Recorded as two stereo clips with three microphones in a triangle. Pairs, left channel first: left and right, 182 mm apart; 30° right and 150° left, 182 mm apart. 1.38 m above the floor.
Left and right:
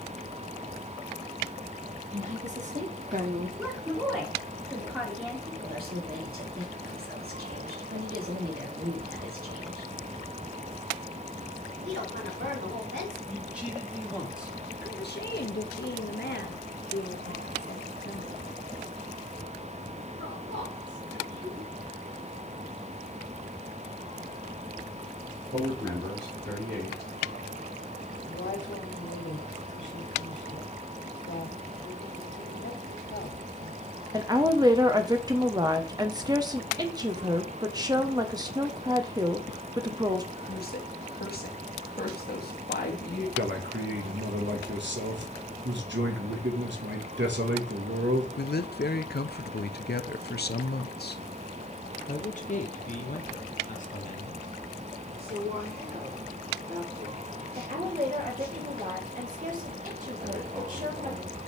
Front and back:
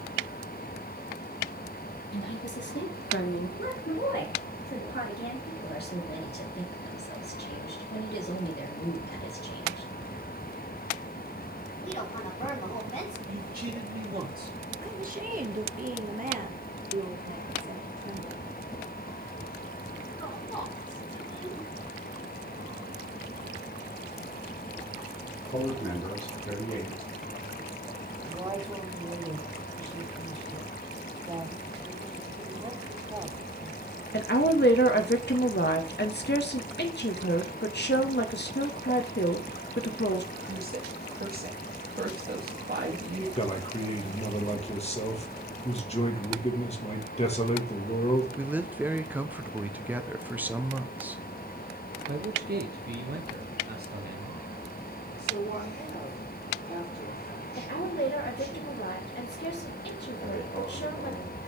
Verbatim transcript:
And he was asleep from Look, the boy. The potty again. People are so late to think themselves changed. When it is only their mood that is changed. You don't want to burn the whole fence. You cheated me once. I'm ashamed of being the man. The old man said, trembling. Public members, thirty-eight. An hour later, a victim arrived, and scarce an inch of her, but shone like a snow-clad hill with a roll person, person, persons five years. God, I created a mother like yourself, whose joint wickedness might desolate the world. We lived very comfortably together for some months. By which date be with her? Asked my man. So why have after? An hour later, a victim arrived, and scarce an inch of her, but shone like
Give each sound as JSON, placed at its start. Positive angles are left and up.
{"t": 2.1, "sound": "a woman speaking", "azimuth_deg": -40, "distance_m": 2.5}
{"t": 3.6, "sound": "a woman speaking", "azimuth_deg": -15, "distance_m": 2.5}
{"t": 5.5, "sound": "a woman speaking", "azimuth_deg": -55, "distance_m": 3.5}
{"t": 11.8, "sound": "a woman speaking", "azimuth_deg": -80, "distance_m": 4.5}
{"t": 13.3, "sound": "a man speaking", "azimuth_deg": -175, "distance_m": 3.0}
{"t": 14.8, "sound": "a woman speaking", "azimuth_deg": 110, "distance_m": 1.8}
{"t": 20.2, "sound": "a woman speaking", "azimuth_deg": -95, "distance_m": 3.0}
{"t": 25.5, "sound": "a man speaking", "azimuth_deg": -75, "distance_m": 4.5}
{"t": 28.2, "sound": "a woman speaking", "azimuth_deg": 85, "distance_m": 2.5}
{"t": 34.1, "sound": "a woman speaking", "azimuth_deg": -20, "distance_m": 1.2}
{"t": 40.3, "sound": "a woman speaking", "azimuth_deg": 120, "distance_m": 1.9}
{"t": 43.4, "sound": "a man speaking", "azimuth_deg": -85, "distance_m": 1.8}
{"t": 48.4, "sound": "a man speaking", "azimuth_deg": 70, "distance_m": 0.7}
{"t": 52.1, "sound": "a man speaking", "azimuth_deg": 130, "distance_m": 0.9}
{"t": 55.2, "sound": "a woman speaking", "azimuth_deg": -55, "distance_m": 4.5}
{"t": 57.6, "sound": "a woman speaking", "azimuth_deg": -45, "distance_m": 3.0}
{"t": 60.2, "sound": "a man speaking", "azimuth_deg": -50, "distance_m": 4.5}